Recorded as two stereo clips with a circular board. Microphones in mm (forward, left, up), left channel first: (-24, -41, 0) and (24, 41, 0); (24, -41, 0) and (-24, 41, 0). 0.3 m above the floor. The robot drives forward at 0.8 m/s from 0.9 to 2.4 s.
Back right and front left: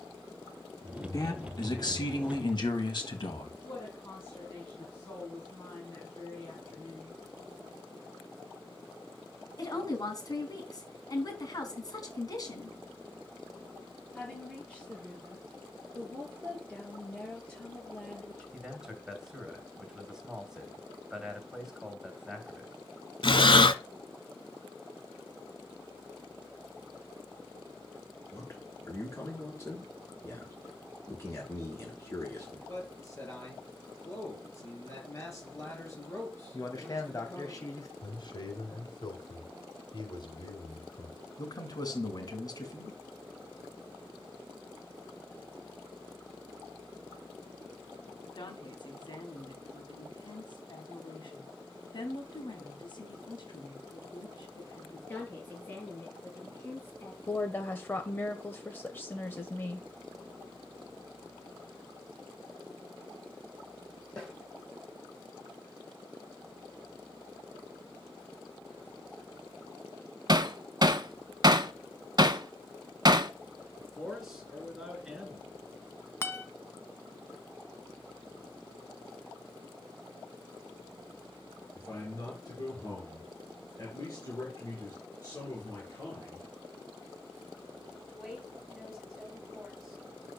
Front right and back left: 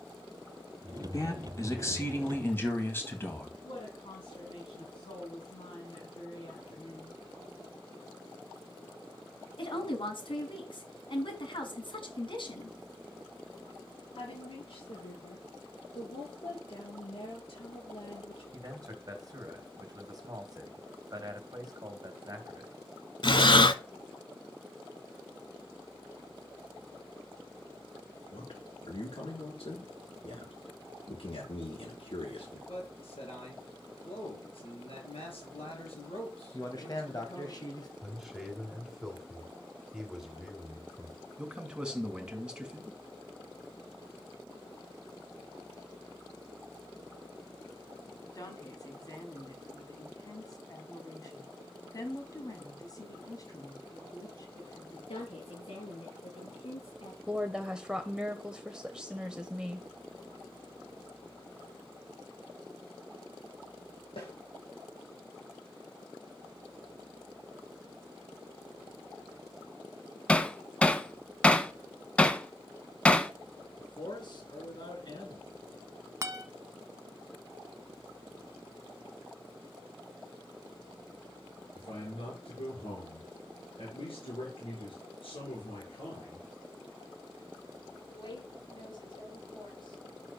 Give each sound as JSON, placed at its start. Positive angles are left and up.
{"t": 1.1, "sound": "a man speaking", "azimuth_deg": -90, "distance_m": 2.0}
{"t": 3.6, "sound": "a woman speaking", "azimuth_deg": -65, "distance_m": 2.5}
{"t": 9.6, "sound": "a woman speaking", "azimuth_deg": -75, "distance_m": 3.0}
{"t": 14.2, "sound": "a woman speaking", "azimuth_deg": -45, "distance_m": 6.5}
{"t": 18.5, "sound": "a man speaking", "azimuth_deg": 140, "distance_m": 2.0}
{"t": 23.2, "sound": "breathing", "azimuth_deg": -90, "distance_m": 0.7}
{"t": 28.3, "sound": "a man speaking", "azimuth_deg": -60, "distance_m": 5.0}
{"t": 32.7, "sound": "a man speaking", "azimuth_deg": -60, "distance_m": 6.0}
{"t": 36.5, "sound": "a man speaking", "azimuth_deg": -80, "distance_m": 2.0}
{"t": 38.0, "sound": "a man speaking", "azimuth_deg": -155, "distance_m": 3.0}
{"t": 41.4, "sound": "a man speaking", "azimuth_deg": -160, "distance_m": 2.5}
{"t": 48.4, "sound": "a woman speaking", "azimuth_deg": -100, "distance_m": 2.5}
{"t": 55.1, "sound": "a woman speaking", "azimuth_deg": -50, "distance_m": 5.5}
{"t": 57.3, "sound": "a woman speaking", "azimuth_deg": -165, "distance_m": 1.0}
{"t": 64.2, "sound": "a snare drum", "azimuth_deg": -40, "distance_m": 7.0}
{"t": 70.3, "sound": "hammering", "azimuth_deg": 20, "distance_m": 0.7}
{"t": 73.8, "sound": "a man speaking", "azimuth_deg": -30, "distance_m": 3.5}
{"t": 76.2, "sound": "a guitar", "azimuth_deg": 175, "distance_m": 0.9}
{"t": 81.8, "sound": "a man speaking", "azimuth_deg": -60, "distance_m": 5.5}
{"t": 88.1, "sound": "a woman speaking", "azimuth_deg": -30, "distance_m": 5.0}